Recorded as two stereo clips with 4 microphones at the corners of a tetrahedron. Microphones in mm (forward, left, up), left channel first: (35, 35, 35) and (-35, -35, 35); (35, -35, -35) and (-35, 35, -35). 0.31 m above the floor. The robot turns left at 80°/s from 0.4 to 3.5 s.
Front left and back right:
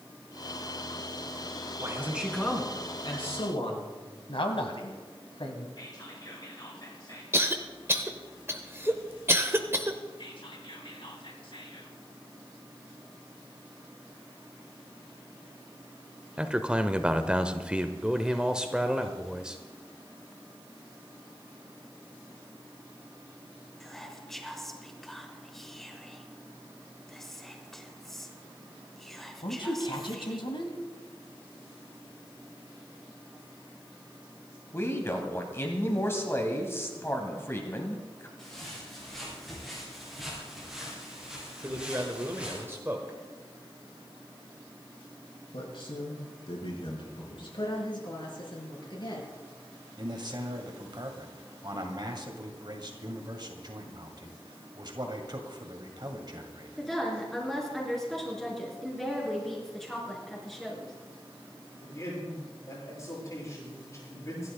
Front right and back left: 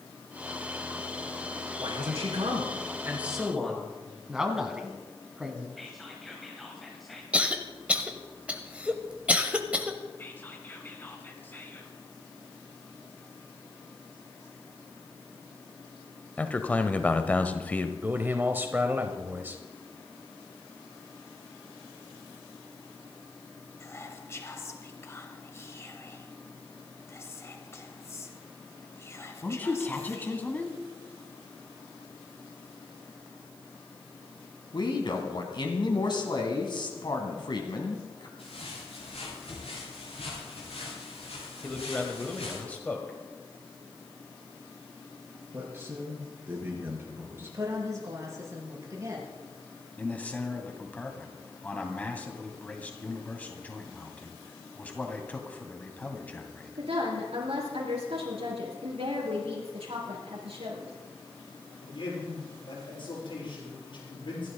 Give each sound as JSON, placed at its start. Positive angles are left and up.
{"t": 1.8, "sound": "a man speaking", "azimuth_deg": 175, "distance_m": 4.0}
{"t": 4.3, "sound": "a man speaking", "azimuth_deg": 55, "distance_m": 2.5}
{"t": 5.8, "sound": "whispering", "azimuth_deg": 45, "distance_m": 1.6}
{"t": 7.3, "sound": "a cough", "azimuth_deg": -165, "distance_m": 0.9}
{"t": 10.2, "sound": "whispering", "azimuth_deg": 20, "distance_m": 3.0}
{"t": 16.4, "sound": "a man speaking", "azimuth_deg": -80, "distance_m": 0.9}
{"t": 18.0, "sound": "a man speaking", "azimuth_deg": 155, "distance_m": 0.9}
{"t": 23.8, "sound": "whispering", "azimuth_deg": -40, "distance_m": 1.0}
{"t": 29.4, "sound": "a woman speaking", "azimuth_deg": 25, "distance_m": 1.8}
{"t": 34.7, "sound": "a man speaking", "azimuth_deg": -15, "distance_m": 1.9}
{"t": 38.4, "sound": "footsteps", "azimuth_deg": -40, "distance_m": 7.5}
{"t": 41.6, "sound": "a man speaking", "azimuth_deg": -100, "distance_m": 1.5}
{"t": 45.5, "sound": "a man speaking", "azimuth_deg": 70, "distance_m": 4.5}
{"t": 47.4, "sound": "a woman speaking", "azimuth_deg": 80, "distance_m": 5.5}
{"t": 50.0, "sound": "a man speaking", "azimuth_deg": -115, "distance_m": 2.0}
{"t": 56.8, "sound": "a woman speaking", "azimuth_deg": 130, "distance_m": 4.5}
{"t": 61.8, "sound": "a man speaking", "azimuth_deg": -15, "distance_m": 8.5}